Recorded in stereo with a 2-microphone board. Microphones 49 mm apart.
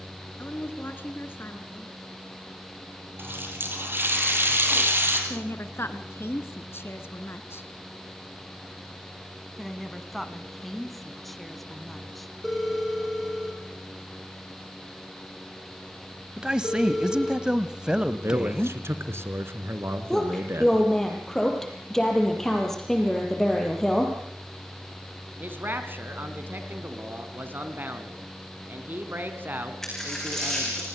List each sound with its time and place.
0.4 s a woman speaking: 45° left (ahead or behind), 3 m
3.2 s a running tap: 45° right (ahead or behind), 5 m
5.3 s a woman speaking: 55° left (ahead or behind), 2 m
9.6 s a woman speaking: centre (ahead or behind), 1.8 m
12.4 s a phone ringing: centre (ahead or behind), 5.5 m
16.4 s a man speaking: 15° right (ahead or behind), 1.0 m
18.2 s a man speaking: 60° right (ahead or behind), 2.5 m
20.1 s a woman speaking: 10° left (ahead or behind), 6 m
25.4 s a man speaking: 45° right (ahead or behind), 2.5 m
29.8 s a dropped coin: 10° left (ahead or behind), 9 m